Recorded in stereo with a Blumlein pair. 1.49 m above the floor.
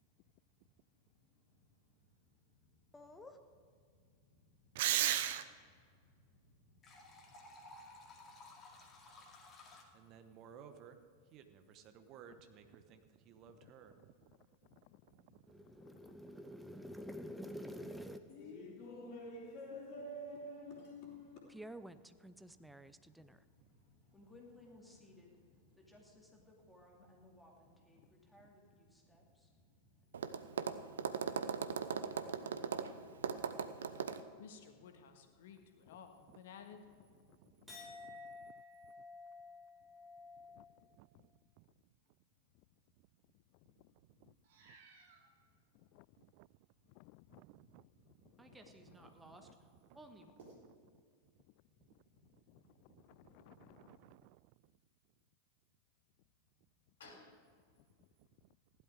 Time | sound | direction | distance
2.9 | laughter | 10° left | 1.2 m
4.8 | a drill | 55° right | 0.6 m
6.8 | a running tap | 25° left | 2 m
9.9 | a man speaking | 35° right | 1.1 m
15.5 | boiling | straight ahead | 0.7 m
18.3 | laughter | 35° left | 3 m
21.5 | a woman speaking | 5° right | 0.6 m
24.1 | a woman speaking | 5° left | 3 m
30.1 | tapping | 65° right | 0.6 m
34.4 | a woman speaking | 55° left | 1.5 m
37.7 | a clink | 5° right | 3 m
44.4 | a cat meowing | 55° right | 2 m
48.4 | a woman speaking | 10° right | 1.4 m
50.4 | writing | 55° right | 3.5 m
57.0 | a gunshot | 60° left | 3 m